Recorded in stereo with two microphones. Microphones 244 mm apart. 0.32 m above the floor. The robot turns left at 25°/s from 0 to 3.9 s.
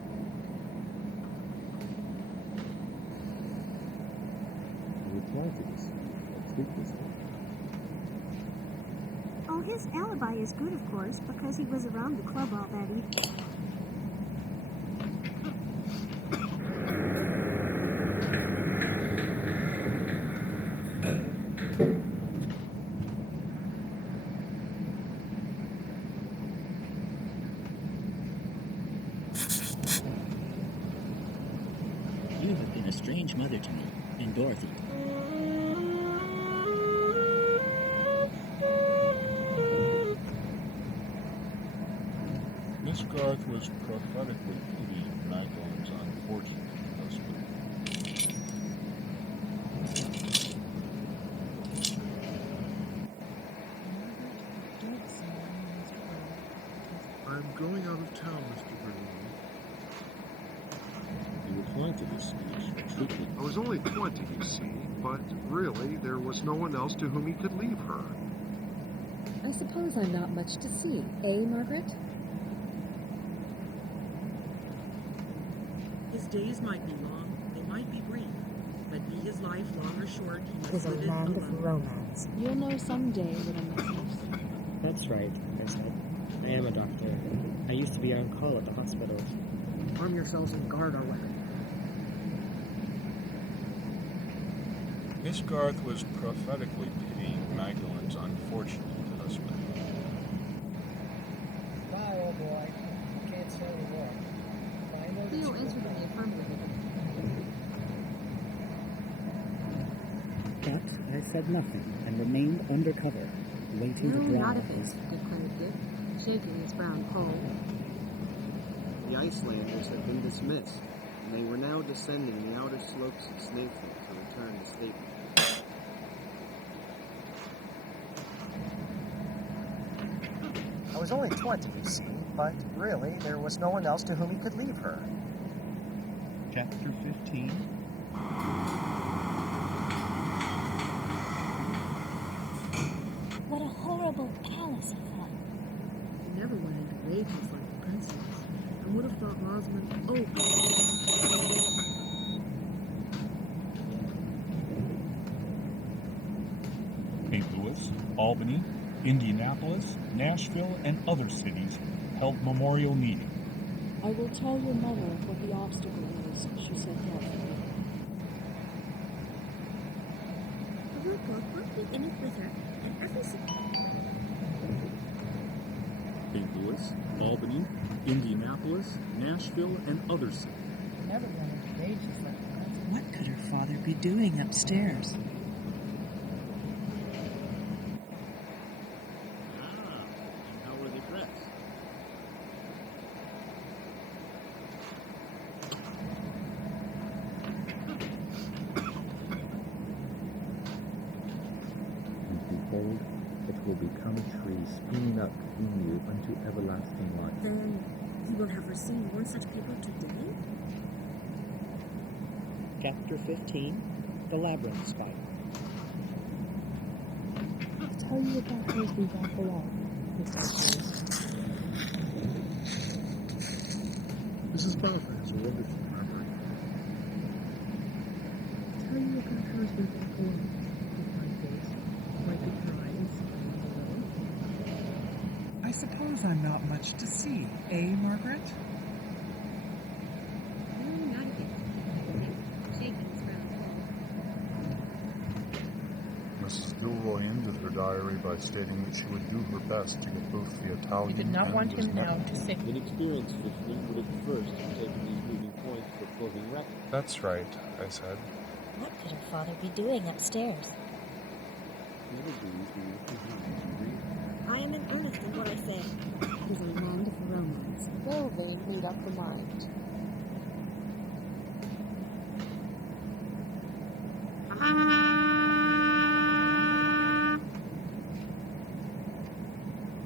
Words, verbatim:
Oh, his alibi is good, of course, because he was around the club all that evening. You have been a strange mother to me and Dorothy. Miss Garth was prophetically pitying Magdalene's unfortunate husband. I'm going out of town, Mister Bernini. You replied to this speech. I was only twenty, you see, but really, there was no one else to whom he could leave her. I suppose I'm not much to see, eh, Margaret? His days might be long, they might be brief, but be his life long or short, he must live it alone. It is a land of romance. You'll know someday, little mistress. That's right, I said. I am a doctor. I used to be on call at the hospital. Arm yourselves and guard our weapons. Miss Garth was prophetically pitying Magdalene's unfortunate husband. Bye, old boy. I can't stand the war. Theo answered in the affirmative. But I said nothing and remained under cover, waiting no, to draw. Not a bit, declared Dick, shaking his brown poll. The Icelanders had been dismissed, and they were now descending the outer slopes of Snæfell to return to Stapleton. I was only twenty, you see, but really, there was no one else to whom he could leave her. Chapter fifteen. What a horrible callous, I thought. He never went into rages like the princess, and would have thought Rosamond oh. Saint Louis, Albany, Indianapolis, Nashville, and other cities held memorial meetings. I will tell your mother what the obstacle is, she said thoughtfully. I will go quickly in it with her, and every Saint Louis, Albany, Indianapolis, Nashville, and other cities. Never went into rages like that. What could her father be doing upstairs? It will become a tree springing up in you unto everlasting life. Then you will have received one such paper today? Chapter fifteen, The Labyrinth Spider. I'll tell you about those we walk along, Mister Missus Balfour has a wonderful memory. I'll tell you about hers we walk along, with my face, my big eyes. I suppose I'm not much to see, eh, Margaret? No, not a bit. Shaking his brown head. Missus Gilroy ended her diary by stating that she would do her best to get both the Italian and... You did not want him now to sing. Inexperienced fishermen would at first have taken these moving points for floating wreckage. That's right, I said. What could her father be doing upstairs? I am in earnest in what I say. It is a land of romance. Clothing made up the mind.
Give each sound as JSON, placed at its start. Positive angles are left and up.
{"t": 5.0, "sound": "a man speaking", "side_deg": 40}
{"t": 9.5, "sound": "a woman speaking", "side_deg": -10}
{"t": 13.1, "sound": "crushing", "side_deg": 25}
{"t": 16.6, "sound": "a sliding door", "side_deg": -5}
{"t": 29.3, "sound": "writing", "side_deg": 0}
{"t": 32.4, "sound": "a man speaking", "side_deg": 65}
{"t": 34.9, "sound": "a flute", "side_deg": -25}
{"t": 40.2, "sound": "an explosion", "side_deg": -80}
{"t": 42.8, "sound": "a man speaking", "side_deg": -25}
{"t": 47.9, "sound": "keys jangling", "side_deg": 0}
{"t": 53.7, "sound": "a woman speaking", "side_deg": 50}
{"t": 57.3, "sound": "a man speaking", "side_deg": -75}
{"t": 61.5, "sound": "a man speaking", "side_deg": 55}
{"t": 63.4, "sound": "a man speaking", "side_deg": 5}
{"t": 69.4, "sound": "a woman speaking", "side_deg": -15}
{"t": 76.1, "sound": "a woman speaking", "side_deg": -65}
{"t": 80.7, "sound": "a woman speaking", "side_deg": -10}
{"t": 82.4, "sound": "a woman speaking", "side_deg": 0}
{"t": 84.8, "sound": "a man speaking", "side_deg": 65}
{"t": 90.0, "sound": "a man speaking", "side_deg": 70}
{"t": 95.2, "sound": "a man speaking", "side_deg": 0}
{"t": 101.8, "sound": "a man speaking", "side_deg": -40}
{"t": 105.3, "sound": "a woman speaking", "side_deg": -75}
{"t": 110.7, "sound": "a man speaking", "side_deg": 30}
{"t": 114.0, "sound": "a woman speaking", "side_deg": -80}
{"t": 119.1, "sound": "a man speaking", "side_deg": 85}
{"t": 125.4, "sound": "a snare drum", "side_deg": -60}
{"t": 130.9, "sound": "a man speaking", "side_deg": -15}
{"t": 136.5, "sound": "a man speaking", "side_deg": -35}
{"t": 138.1, "sound": "a sliding door", "side_deg": 0}
{"t": 143.5, "sound": "a woman speaking", "side_deg": 25}
{"t": 146.3, "sound": "a woman speaking", "side_deg": -70}
{"t": 150.4, "sound": "a phone ringing", "side_deg": 25}
{"t": 157.3, "sound": "a man speaking", "side_deg": 30}
{"t": 164.0, "sound": "a woman speaking", "side_deg": 20}
{"t": 170.9, "sound": "a woman speaking", "side_deg": -65}
{"t": 173.5, "sound": "a doorbell", "side_deg": -65}
{"t": 176.3, "sound": "a man speaking", "side_deg": 70}
{"t": 181.0, "sound": "a woman speaking", "side_deg": -50}
{"t": 182.9, "sound": "a woman speaking", "side_deg": -40}
{"t": 189.5, "sound": "a man speaking", "side_deg": 70}
{"t": 195.7, "sound": "a microwave", "side_deg": -70}
{"t": 202.2, "sound": "a man speaking", "side_deg": 50}
{"t": 207.4, "sound": "a woman speaking", "side_deg": 70}
{"t": 212.8, "sound": "a man speaking", "side_deg": -35}
{"t": 217.9, "sound": "a woman speaking", "side_deg": -15}
{"t": 220.3, "sound": "footsteps", "side_deg": 0}
{"t": 224.5, "sound": "a man speaking", "side_deg": 45}
{"t": 228.7, "sound": "a woman speaking", "side_deg": 50}
{"t": 235.6, "sound": "a woman speaking", "side_deg": -45}
{"t": 240.8, "sound": "a woman speaking", "side_deg": -80}
{"t": 246.4, "sound": "a man speaking", "side_deg": -15}
{"t": 251.1, "sound": "a woman speaking", "side_deg": -45}
{"t": 252.7, "sound": "a man speaking", "side_deg": 25}
{"t": 256.9, "sound": "a man speaking", "side_deg": 0}
{"t": 258.8, "sound": "a woman speaking", "side_deg": 20}
{"t": 262.1, "sound": "a man speaking", "side_deg": 55}
{"t": 264.5, "sound": "a woman speaking", "side_deg": 25}
{"t": 266.5, "sound": "a woman speaking", "side_deg": 65}
{"t": 268.1, "sound": "a woman speaking", "side_deg": 15}
{"t": 274.5, "sound": "a trumpet", "side_deg": -55}